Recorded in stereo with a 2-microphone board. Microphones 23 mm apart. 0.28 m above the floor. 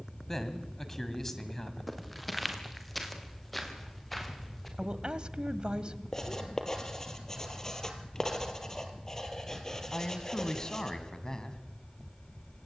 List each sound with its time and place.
0.3 s a man speaking: 15° left (ahead or behind), 2 m
1.9 s footsteps: centre (ahead or behind), 3.5 m; by 4.7 s 5° left (ahead or behind), 5.5 m
4.8 s a woman speaking: 40° right (ahead or behind), 1.3 m
6.1 s writing: 20° left (ahead or behind), 2.5 m
9.9 s a man speaking: 30° left (ahead or behind), 2 m